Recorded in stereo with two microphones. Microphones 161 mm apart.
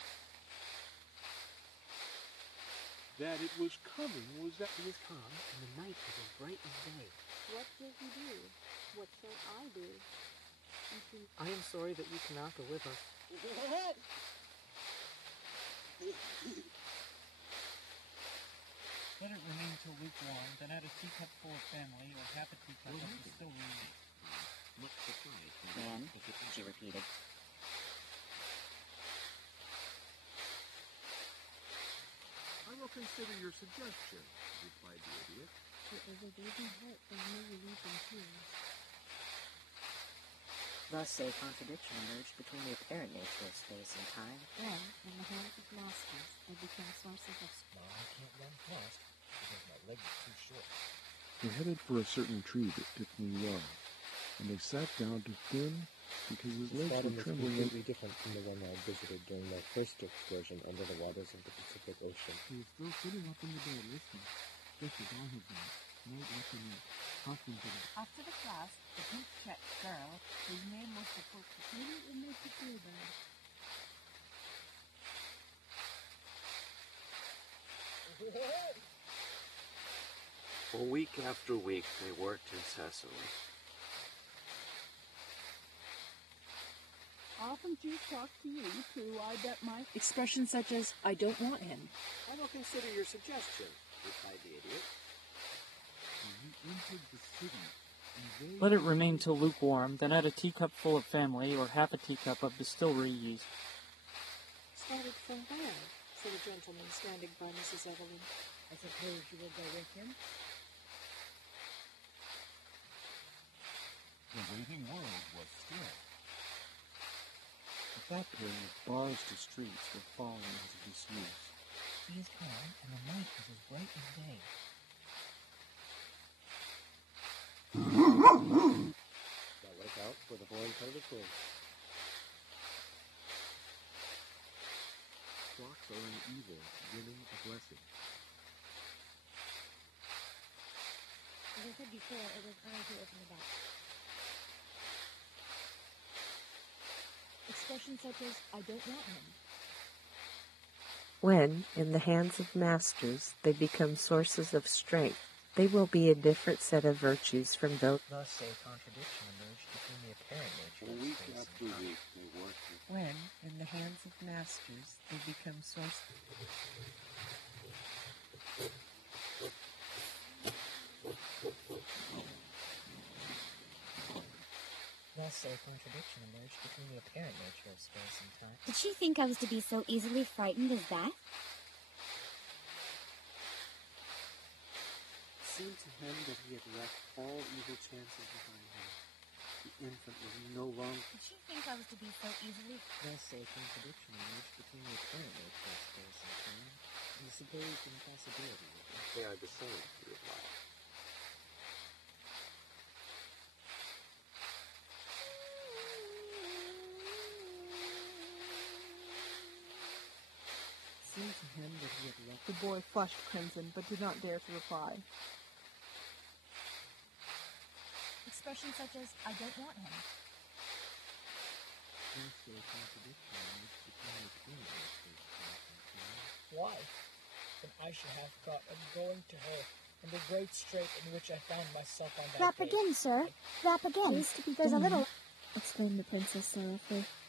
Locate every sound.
3.2 s a man speaking: 5° left (ahead or behind)
4.8 s a man speaking: 10° right (ahead or behind)
7.5 s a woman speaking: 20° right (ahead or behind)
11.4 s a man speaking: centre (ahead or behind)
13.3 s laughter: 55° right (ahead or behind)
19.2 s a man speaking: 70° left (ahead or behind)
22.9 s a man speaking: 55° left (ahead or behind)
25.7 s a man speaking: 5° left (ahead or behind)
32.7 s a man speaking: 10° right (ahead or behind)
35.9 s a woman speaking: 70° left (ahead or behind)
40.9 s a man speaking: 15° left (ahead or behind)
44.6 s a woman speaking: 35° right (ahead or behind)
47.7 s a man speaking: 45° right (ahead or behind)
51.4 s a man speaking: 5° right (ahead or behind)
56.7 s a man speaking: 80° left
62.5 s a man speaking: 45° left (ahead or behind)
68.0 s a woman speaking: 10° left (ahead or behind)
71.7 s a woman speaking: 80° left
78.1 s laughter: 80° left
80.7 s a man speaking: centre (ahead or behind)
87.4 s a woman speaking: 30° right (ahead or behind)
90.0 s a woman speaking: 70° left (ahead or behind)
92.3 s a man speaking: 70° left (ahead or behind)
96.2 s a man speaking: 85° left
98.6 s a man speaking: 30° left (ahead or behind)
104.8 s a woman speaking: 65° left (ahead or behind)
108.7 s a woman speaking: 75° right (ahead or behind)
114.3 s a man speaking: 40° right (ahead or behind)
118.0 s a man speaking: 40° right (ahead or behind)
122.1 s a man speaking: 50° right (ahead or behind)
127.7 s a dog barking: 20° right (ahead or behind)
129.6 s a man speaking: 5° right (ahead or behind)
135.5 s a man speaking: 25° right (ahead or behind)
141.6 s a woman speaking: 5° left (ahead or behind)
147.5 s a woman speaking: 5° right (ahead or behind)
151.2 s a woman speaking: 15° left (ahead or behind)
158.1 s a man speaking: 5° right (ahead or behind)
160.8 s a man speaking: 55° right (ahead or behind)
162.9 s a woman speaking: 80° right
166.1 s writing: 35° right (ahead or behind)
172.0 s a drawer: 45° left (ahead or behind)
175.2 s a man speaking: 70° right (ahead or behind)
178.7 s a woman speaking: 40° right (ahead or behind)
185.4 s a man speaking: 15° left (ahead or behind)
191.1 s a woman speaking: 10° right (ahead or behind)
193.0 s a man speaking: 60° right (ahead or behind)
199.2 s a man speaking: 25° right (ahead or behind)
205.2 s singing: 20° right (ahead or behind)
211.0 s a man speaking: 65° right (ahead or behind)
212.5 s a woman speaking: 30° right (ahead or behind)
218.3 s a woman speaking: centre (ahead or behind)
222.1 s a man speaking: 80° left
226.5 s a man speaking: 60° right (ahead or behind)
232.4 s a woman speaking: 25° left (ahead or behind)
234.1 s a woman speaking: 30° left (ahead or behind)